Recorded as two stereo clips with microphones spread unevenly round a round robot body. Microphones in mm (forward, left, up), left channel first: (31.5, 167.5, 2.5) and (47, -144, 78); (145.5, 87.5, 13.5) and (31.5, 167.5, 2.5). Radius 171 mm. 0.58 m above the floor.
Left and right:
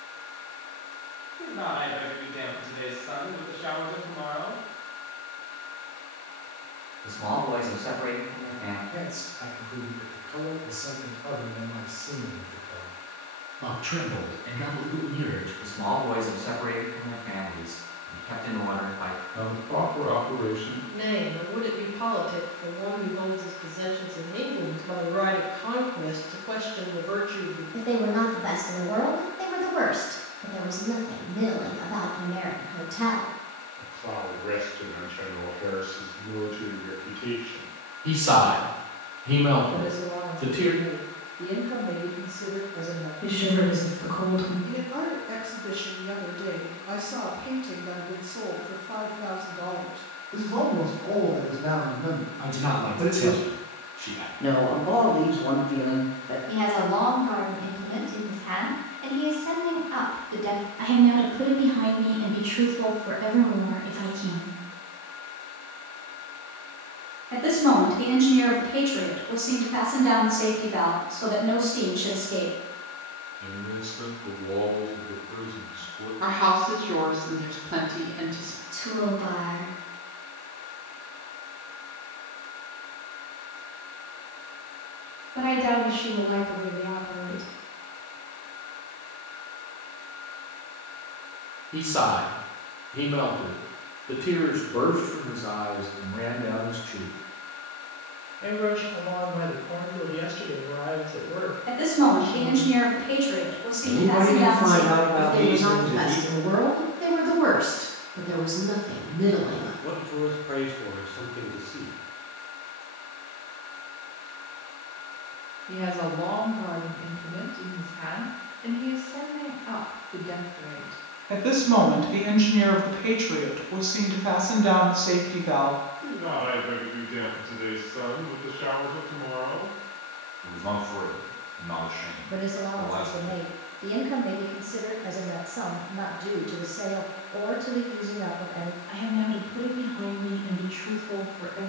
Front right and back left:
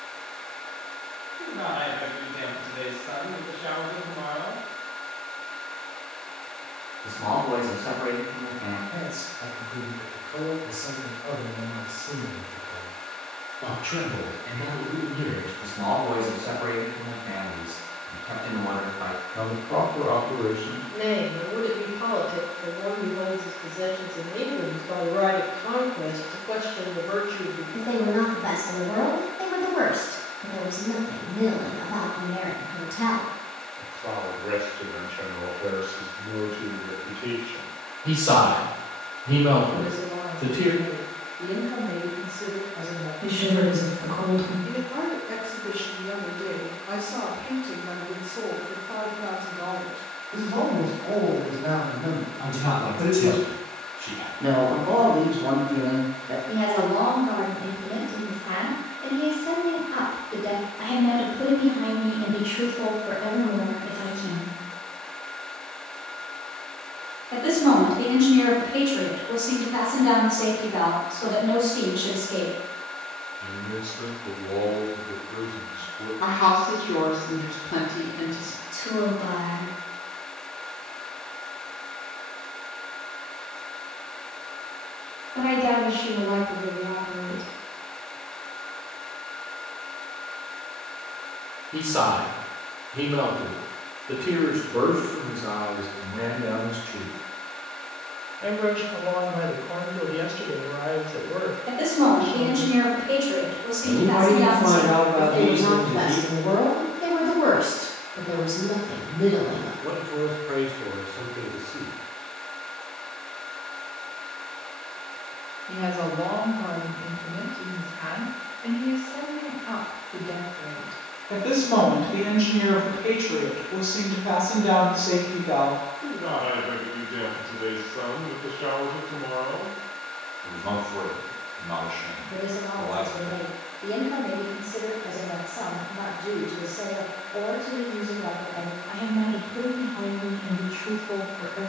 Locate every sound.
1.4 s a man speaking: 165° left, 1.3 m
7.0 s a man speaking: 5° right, 1.2 m
8.9 s a man speaking: 65° right, 1.9 m
13.6 s a man speaking: 115° right, 0.8 m
15.6 s a man speaking: 150° left, 1.7 m
19.3 s a man speaking: 15° right, 1.1 m
20.9 s a woman speaking: 110° right, 0.9 m
27.7 s a woman speaking: 30° left, 0.9 m
33.8 s a man speaking: 130° left, 1.2 m
38.0 s a man speaking: 90° right, 1.7 m
39.7 s a woman speaking: 150° right, 1.0 m
43.2 s a woman speaking: 125° left, 1.5 m
44.6 s a woman speaking: 175° right, 0.7 m
50.3 s a man speaking: straight behind, 1.4 m
52.4 s a man speaking: 75° right, 1.2 m
54.4 s a man speaking: 125° left, 0.8 m
56.5 s a woman speaking: 105° right, 1.1 m
60.8 s a woman speaking: 100° right, 0.7 m
67.3 s a woman speaking: 75° right, 1.5 m
73.4 s a man speaking: 45° right, 1.2 m
76.2 s a woman speaking: 20° right, 1.1 m
78.7 s a woman speaking: 75° right, 1.7 m
85.3 s a woman speaking: 45° right, 2.0 m
91.7 s a man speaking: 115° left, 0.7 m
98.4 s a woman speaking: 75° left, 0.6 m
101.7 s a woman speaking: 135° left, 1.4 m
103.8 s a man speaking: 35° right, 0.9 m
105.2 s a woman speaking: 50° right, 1.1 m
109.8 s a man speaking: 105° left, 0.6 m
115.7 s a woman speaking: 65° left, 0.8 m
121.3 s a woman speaking: 65° right, 0.8 m
126.0 s a man speaking: 45° right, 1.5 m
130.4 s a man speaking: straight behind, 0.9 m
132.3 s a woman speaking: 75° right, 0.6 m
138.9 s a woman speaking: 110° right, 1.3 m